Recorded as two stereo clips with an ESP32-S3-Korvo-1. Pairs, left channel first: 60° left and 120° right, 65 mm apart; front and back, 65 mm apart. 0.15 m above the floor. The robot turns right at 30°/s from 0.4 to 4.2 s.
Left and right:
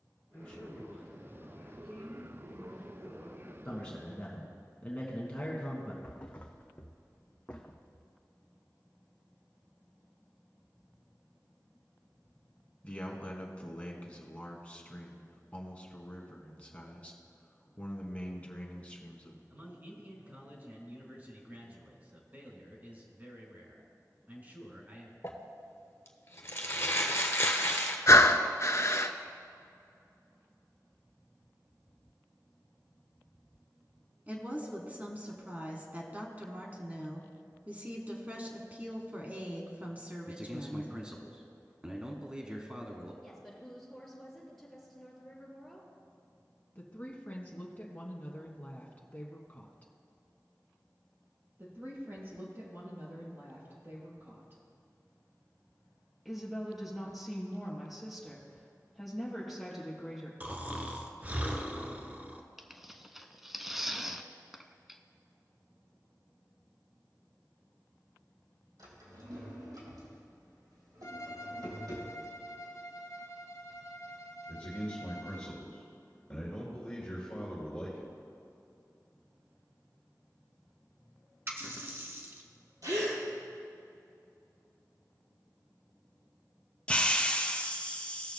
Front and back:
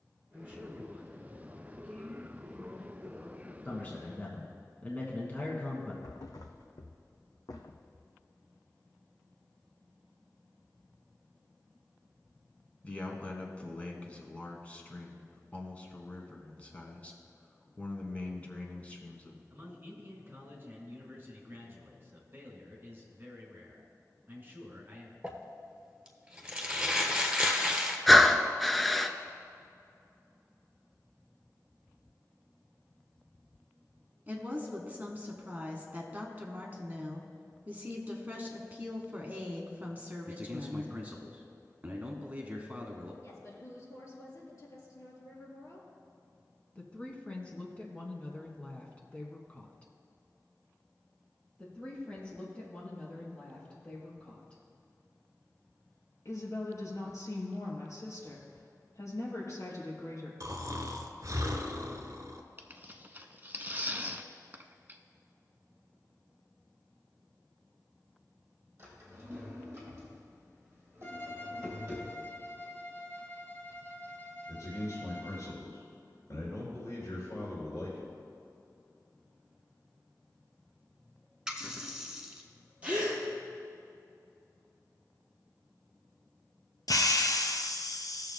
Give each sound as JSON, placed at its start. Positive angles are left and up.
{"t": 0.3, "sound": "a man speaking", "azimuth_deg": 125, "distance_m": 1.7}
{"t": 1.8, "sound": "a woman speaking", "azimuth_deg": -145, "distance_m": 2.0}
{"t": 3.6, "sound": "a man speaking", "azimuth_deg": 5, "distance_m": 1.3}
{"t": 6.0, "sound": "a thud", "azimuth_deg": -10, "distance_m": 0.9}
{"t": 12.8, "sound": "a man speaking", "azimuth_deg": 30, "distance_m": 1.2}
{"t": 19.5, "sound": "a man speaking", "azimuth_deg": -160, "distance_m": 1.6}
{"t": 25.2, "sound": "crumpling", "azimuth_deg": 105, "distance_m": 1.0}
{"t": 28.1, "sound": "breathing", "azimuth_deg": 90, "distance_m": 0.5}
{"t": 34.3, "sound": "a woman speaking", "azimuth_deg": -155, "distance_m": 1.2}
{"t": 40.3, "sound": "a man speaking", "azimuth_deg": -175, "distance_m": 1.1}
{"t": 43.2, "sound": "a woman speaking", "azimuth_deg": -25, "distance_m": 3.0}
{"t": 46.8, "sound": "a woman speaking", "azimuth_deg": 40, "distance_m": 1.1}
{"t": 51.6, "sound": "a woman speaking", "azimuth_deg": -70, "distance_m": 3.0}
{"t": 56.2, "sound": "a woman speaking", "azimuth_deg": -30, "distance_m": 2.5}
{"t": 60.4, "sound": "snoring", "azimuth_deg": 180, "distance_m": 0.8}
{"t": 62.6, "sound": "tearing paper", "azimuth_deg": 155, "distance_m": 0.5}
{"t": 68.8, "sound": "a drawer", "azimuth_deg": -125, "distance_m": 3.0}
{"t": 71.0, "sound": "a violin", "azimuth_deg": 50, "distance_m": 1.0}
{"t": 74.5, "sound": "a man speaking", "azimuth_deg": -10, "distance_m": 3.0}
{"t": 81.5, "sound": "a running tap", "azimuth_deg": -105, "distance_m": 1.0}
{"t": 82.8, "sound": "a gasp", "azimuth_deg": -110, "distance_m": 2.5}
{"t": 86.9, "sound": "a hiss", "azimuth_deg": -15, "distance_m": 0.8}